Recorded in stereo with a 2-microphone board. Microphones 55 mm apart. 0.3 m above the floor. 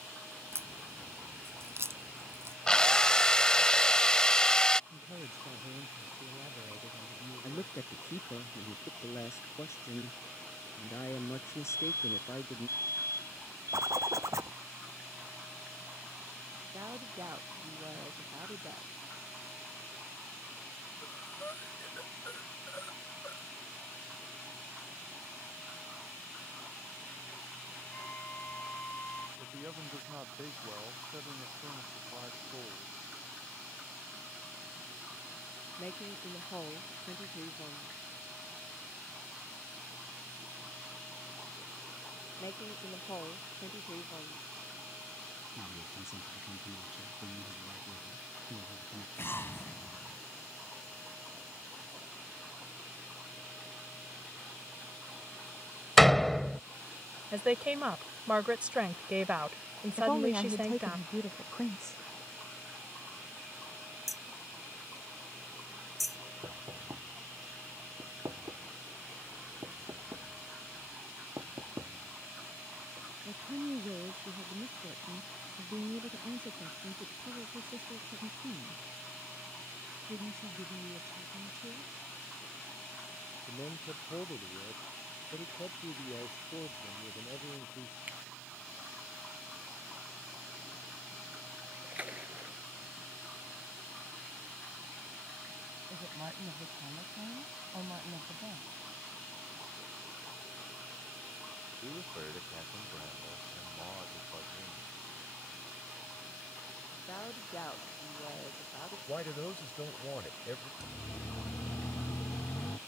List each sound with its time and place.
0.5 s a crack: 50° right (ahead or behind)
2.7 s a drill: 15° left (ahead or behind)
4.9 s a man speaking: 60° right (ahead or behind)
7.4 s a woman speaking: 55° left (ahead or behind)
11.7 s a fire alarm: 60° left (ahead or behind)
13.7 s a zipper: 65° right (ahead or behind)
16.7 s a woman speaking: 65° right (ahead or behind)
21.0 s breathing: 40° left (ahead or behind)
27.9 s a flute: 30° left (ahead or behind)
29.4 s a man speaking: 30° right (ahead or behind)
35.8 s a woman speaking: 35° left (ahead or behind)
42.4 s a woman speaking: 80° left
45.5 s a man speaking: 10° right (ahead or behind)
49.2 s an explosion: 45° left (ahead or behind)
56.0 s a door slam: centre (ahead or behind)
57.3 s a woman speaking: 20° right (ahead or behind)
60.0 s a woman speaking: 10° left (ahead or behind)
64.1 s hammering: centre (ahead or behind)
66.4 s knocking: 85° right
73.2 s a woman speaking: 35° right (ahead or behind)
80.1 s a woman speaking: 65° right (ahead or behind)
83.5 s a man speaking: 50° left (ahead or behind)
88.1 s a finger snap: 30° right (ahead or behind)
91.6 s a splash: 25° right (ahead or behind)
95.9 s a woman speaking: 45° right (ahead or behind)
101.8 s a man speaking: 5° left (ahead or behind)
107.1 s a woman speaking: 45° left (ahead or behind)
109.1 s a man speaking: 30° left (ahead or behind)
110.8 s a siren: 85° left; by 112.8 s 70° left (ahead or behind)